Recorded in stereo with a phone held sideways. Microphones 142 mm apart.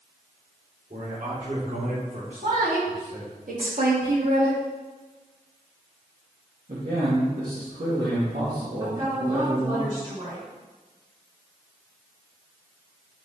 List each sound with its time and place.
0.9 s a man speaking: 65° right (ahead or behind), 3.5 m; by 3.3 s 75° right (ahead or behind), 4.5 m
2.4 s a woman speaking: 75° right (ahead or behind), 2.5 m
6.7 s a man speaking: 75° right (ahead or behind), 1.9 m
8.8 s a woman speaking: 65° right (ahead or behind), 3.5 m